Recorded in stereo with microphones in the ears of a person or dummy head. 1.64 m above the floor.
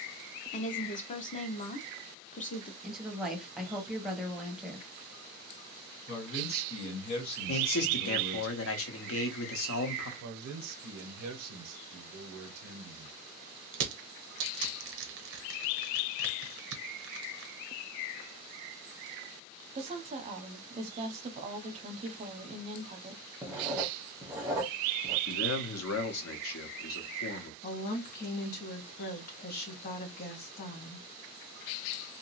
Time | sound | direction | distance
0.5 | a woman speaking | 40° left (ahead or behind) | 0.5 m
2.8 | a woman speaking | 5° right (ahead or behind) | 1.0 m
6.1 | a man speaking | 65° left (ahead or behind) | 1.9 m
7.5 | a man speaking | 80° left | 0.9 m
10.2 | a man speaking | 75° right (ahead or behind) | 0.7 m
13.7 | crushing | 70° right (ahead or behind) | 0.7 m
19.8 | a woman speaking | 40° right (ahead or behind) | 0.7 m
23.4 | writing | 15° right (ahead or behind) | 0.9 m
25.3 | a man speaking | 80° left | 0.8 m
27.6 | a woman speaking | 50° left (ahead or behind) | 1.2 m